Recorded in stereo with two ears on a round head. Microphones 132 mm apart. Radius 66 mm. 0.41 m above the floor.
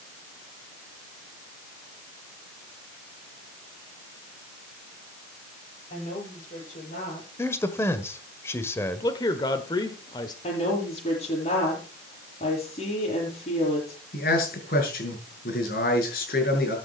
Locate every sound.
5.9 s a woman speaking: 60° left (ahead or behind), 9.5 m; by 7.3 s 65° left (ahead or behind), 8.5 m
7.4 s a man speaking: 20° left (ahead or behind), 1.7 m
9.0 s a man speaking: 30° left (ahead or behind), 1.4 m
10.4 s a woman speaking: 45° left (ahead or behind), 9.5 m
14.1 s a man speaking: 70° left (ahead or behind), 6.5 m